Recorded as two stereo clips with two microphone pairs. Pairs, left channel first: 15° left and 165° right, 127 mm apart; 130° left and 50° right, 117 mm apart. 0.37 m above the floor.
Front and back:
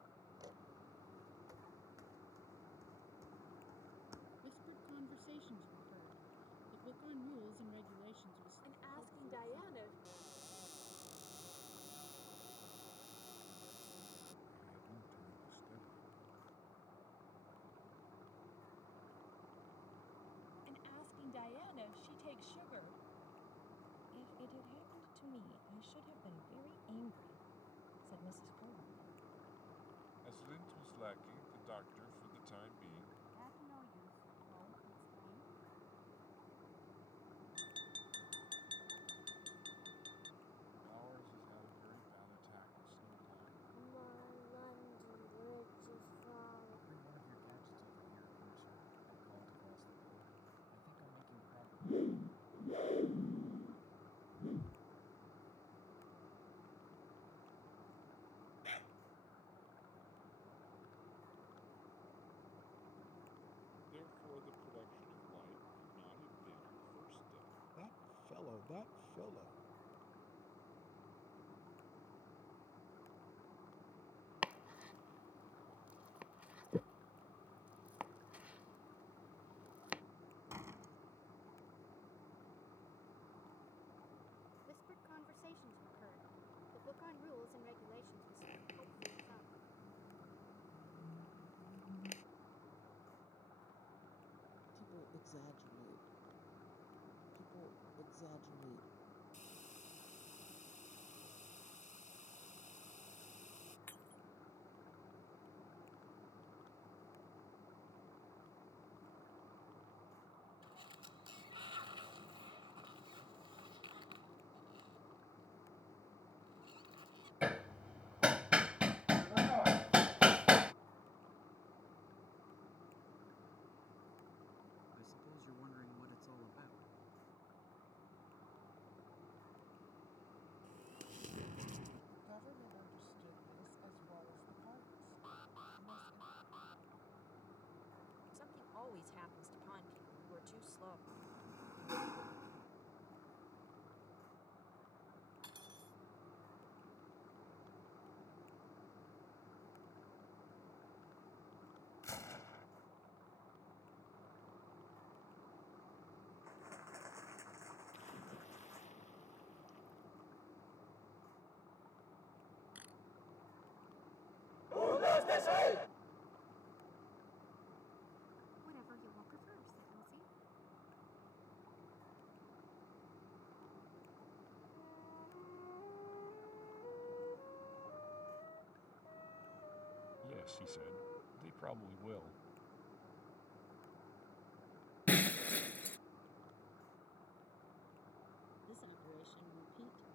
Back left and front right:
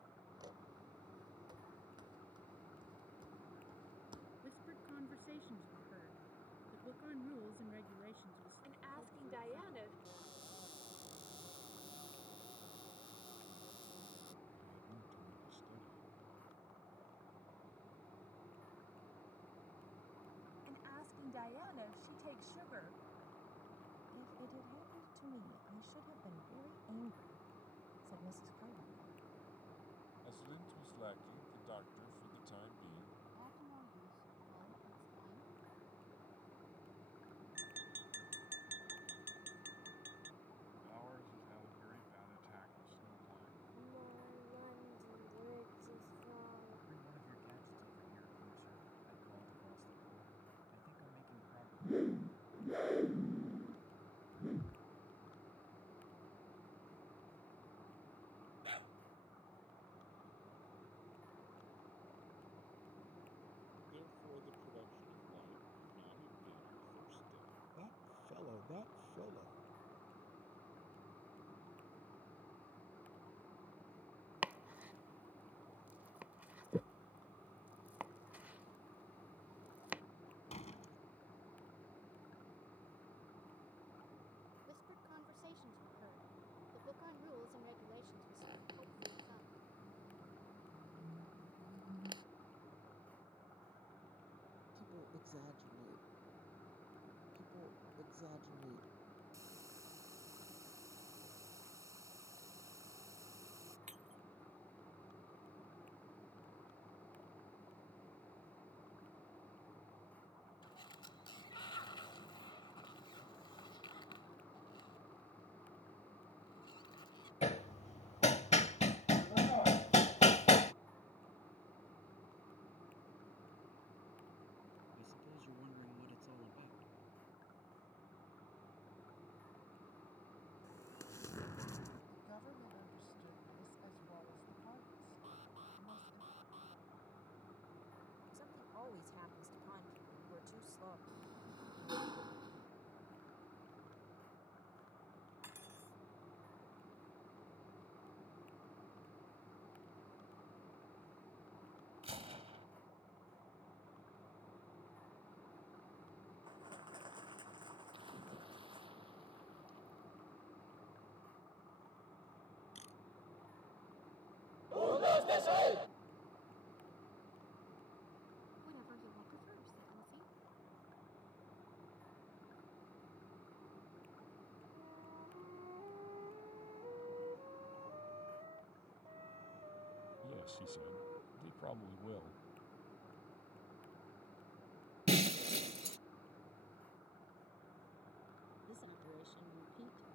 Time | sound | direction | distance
0.3 | footsteps | 105° right | ?
4.4 | a woman speaking | 125° right | ?
8.6 | a woman speaking | 20° left | ?
10.1 | a cupboard door | 105° left | ?
14.4 | a man speaking | 60° right | ?
20.7 | a woman speaking | 10° left | ?
24.1 | a woman speaking | 5° left | ?
30.2 | a man speaking | 95° left | ?
33.3 | a woman speaking | 95° right | ?
37.5 | tapping | 120° right | ?
40.8 | a man speaking | 125° right | ?
43.7 | singing | 35° right | ?
46.9 | a man speaking | 115° right | ?
51.8 | a whoosh | 40° left | ?
58.6 | a dog barking | 15° right | ?
63.9 | a man speaking | 70° right | ?
67.8 | a man speaking | 70° right | ?
74.4 | chopping | 110° right | ?
80.5 | a door slam | 125° left | ?
84.7 | a woman speaking | 45° right | ?
88.4 | a squeak | 5° right | ?
94.8 | a woman speaking | 15° right | ?
99.3 | frying | 10° left | ?
103.9 | breaking glass | 60° right | ?
110.6 | a sliding door | 160° left | ?
117.4 | hammering | 115° left | ?
124.9 | a man speaking | 50° right | ?
130.6 | an explosion | 170° right | ?
132.1 | a woman speaking | 165° left | ?
135.2 | an alarm | 70° right | ?
138.3 | a woman speaking | 85° right | ?
141.1 | a sliding door | 100° right | ?
145.4 | cutlery clinking | 120° right | ?
152.0 | a gunshot | 50° right | ?
156.4 | crushing | 100° right | ?
157.9 | a splash | 10° right | ?
162.8 | a camera shutter | 115° left | ?
164.7 | a shout | 45° right | ?
168.6 | a woman speaking | 100° right | ?
174.7 | a flute | 25° right | ?
180.2 | a man speaking | 110° left | ?
185.1 | breaking glass | 60° right | ?
188.7 | a woman speaking | 20° right | ?